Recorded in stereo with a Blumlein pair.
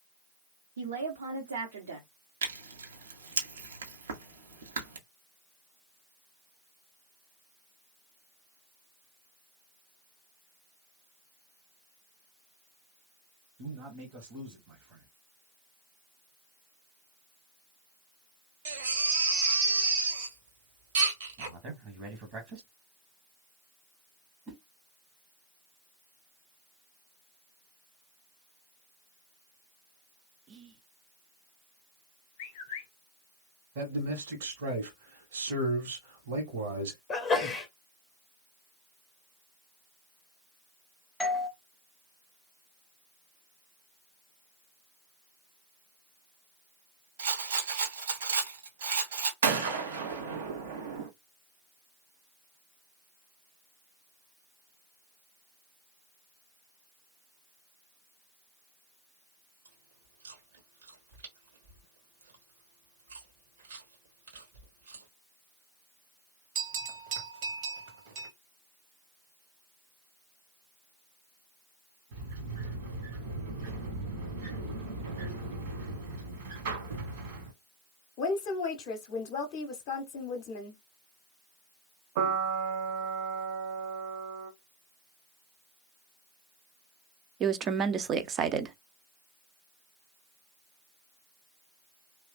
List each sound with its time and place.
0.8 s a woman speaking: 65° right, 1.0 m
2.4 s tearing paper: 65° right, 1.0 m
13.6 s a man speaking: 40° right, 1.1 m
18.6 s a baby crying: 60° right, 1.4 m
21.4 s a man speaking: 40° right, 1.1 m
24.5 s a whoosh: 30° right, 1.0 m
30.5 s whispering: 30° right, 0.5 m
32.4 s a bird: 45° left, 0.9 m
33.8 s a man speaking: 55° right, 1.2 m
37.1 s a sneeze: 20° left, 0.8 m
41.2 s a doorbell: 5° left, 0.5 m
47.2 s a rattle: 55° right, 1.5 m
49.4 s a gunshot: 65° right, 0.8 m
59.6 s chewing: 60° right, 1.3 m
66.5 s a bell: 45° right, 1.1 m
72.1 s a sliding door: 50° right, 1.4 m
78.2 s a woman speaking: 45° left, 0.8 m
82.2 s a piano: 50° right, 0.7 m
87.4 s a woman speaking: 30° right, 0.6 m